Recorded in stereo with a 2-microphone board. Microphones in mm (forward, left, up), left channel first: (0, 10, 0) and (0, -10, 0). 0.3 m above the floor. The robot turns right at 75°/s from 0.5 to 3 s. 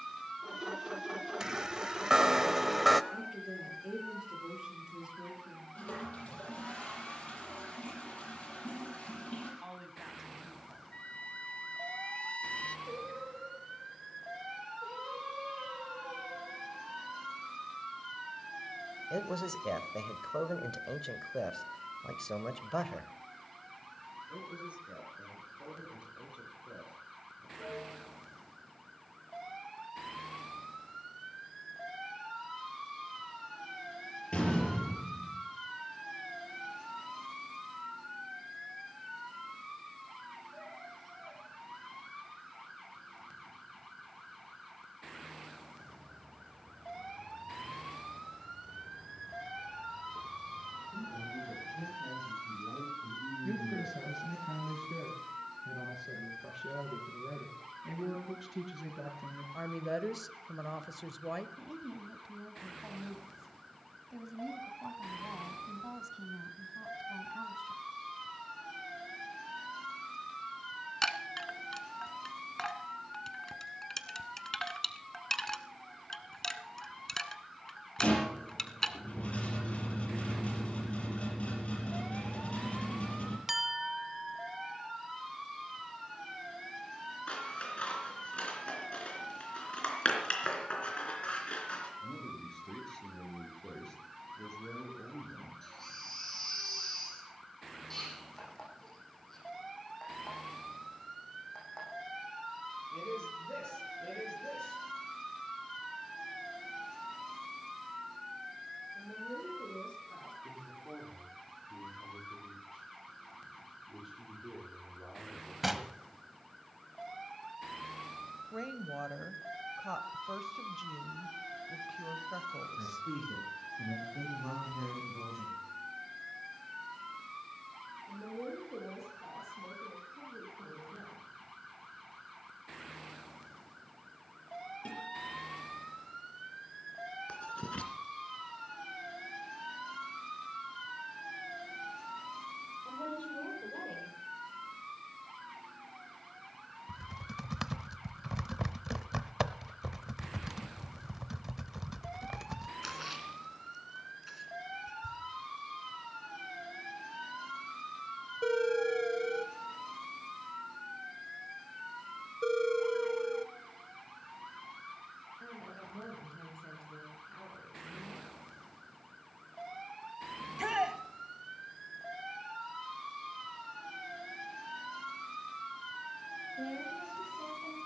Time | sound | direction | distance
1.4 | a chime | 130° right | 0.7 m
3.1 | a woman speaking | 35° right (ahead or behind) | 6.5 m
5.8 | a toilet flushing | 70° left (ahead or behind) | 6.5 m
9.6 | a woman speaking | 20° right (ahead or behind) | 1.6 m
10.9 | a trumpet | 80° left | 0.6 m
12.9 | singing | 80° right | 6 m
19.1 | a man speaking | 20° left (ahead or behind) | 0.9 m
24.3 | a man speaking | 65° right (ahead or behind) | 5 m
27.6 | a piano | 55° right (ahead or behind) | 6 m
34.3 | a door slam | 55° left (ahead or behind) | 6 m
40.5 | a cat meowing | centre (ahead or behind) | 7.5 m
45.8 | footsteps | 45° right (ahead or behind) | 6.5 m
50.9 | a man speaking | 20° left (ahead or behind) | 7.5 m
53.4 | a man speaking | centre (ahead or behind) | 4 m
59.5 | a woman speaking | 5° right (ahead or behind) | 0.9 m
61.6 | a woman speaking | 15° right (ahead or behind) | 1.6 m
71.0 | a chime | 25° left (ahead or behind) | 0.9 m
78.0 | a rattle | 65° left (ahead or behind) | 5 m
83.5 | a clink | 20° right (ahead or behind) | 0.8 m
87.3 | scissors | 55° left (ahead or behind) | 3.5 m
92.0 | a man speaking | 25° left (ahead or behind) | 5 m
95.6 | a baby crying | 15° left (ahead or behind) | 7.5 m
98.4 | an alarm clock | 30° left (ahead or behind) | 7 m
102.9 | a man speaking | 30° left (ahead or behind) | 7.5 m
109.0 | a woman speaking | 40° left (ahead or behind) | 5 m
110.4 | a man speaking | 10° right (ahead or behind) | 9 m
115.6 | knocking | 15° right (ahead or behind) | 1.4 m
118.5 | a woman speaking | 20° right (ahead or behind) | 1.1 m
122.7 | a man speaking | centre (ahead or behind) | 3.5 m
128.1 | a woman speaking | 15° right (ahead or behind) | 8 m
134.8 | a guitar | 55° left (ahead or behind) | 7.5 m
137.3 | writing | 65° left (ahead or behind) | 1.8 m
142.8 | a woman speaking | 65° left (ahead or behind) | 9 m
146.9 | typing on a keyboard | 20° right (ahead or behind) | 0.5 m
152.8 | a splash | 15° right (ahead or behind) | 2.5 m
158.4 | a phone ringing | 10° left (ahead or behind) | 0.7 m
165.4 | a woman speaking | 25° left (ahead or behind) | 5.5 m
170.4 | a shout | 35° right (ahead or behind) | 1.4 m
176.6 | a woman speaking | 35° right (ahead or behind) | 6.5 m